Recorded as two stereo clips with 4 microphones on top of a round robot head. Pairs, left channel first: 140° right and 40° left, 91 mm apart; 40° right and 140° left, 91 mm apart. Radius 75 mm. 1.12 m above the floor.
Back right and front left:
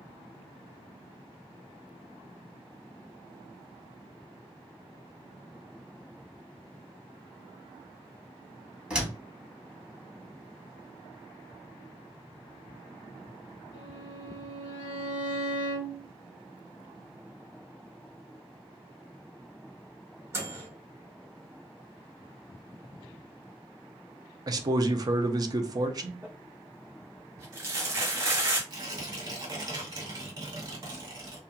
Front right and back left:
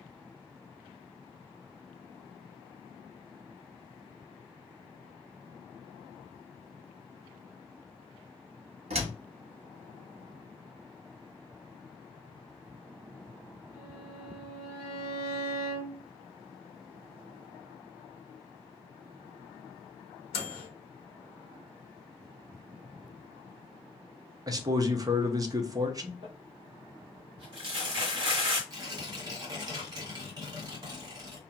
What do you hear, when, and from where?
8.9 s a door slam: 120° left, 0.9 m
13.7 s a violin: 35° left, 1.4 m
20.3 s a microwave: 25° right, 0.9 m
24.5 s a man speaking: 90° left, 0.5 m
26.2 s crumpling: 100° left, 1.1 m
28.7 s tearing paper: 90° left, 1.5 m